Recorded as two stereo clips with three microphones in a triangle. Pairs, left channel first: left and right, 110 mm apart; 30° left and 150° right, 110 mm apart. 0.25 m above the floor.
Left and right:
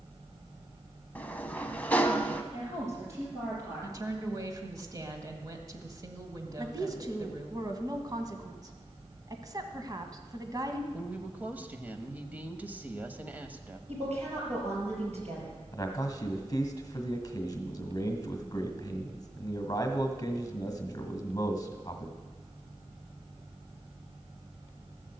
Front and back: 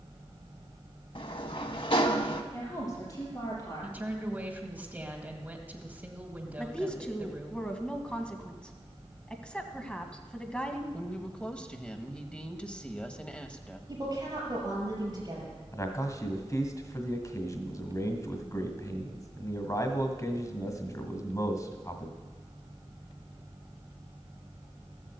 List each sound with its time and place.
1.1 s a sliding door: 20° left, 1.0 m
2.5 s a woman speaking: 30° right, 5.5 m
3.8 s a woman speaking: 90° right, 1.7 m
6.6 s a woman speaking: 50° right, 1.7 m
10.9 s a woman speaking: 35° right, 1.1 m
13.9 s a woman speaking: 100° right, 6 m
15.7 s a man speaking: 65° left, 1.7 m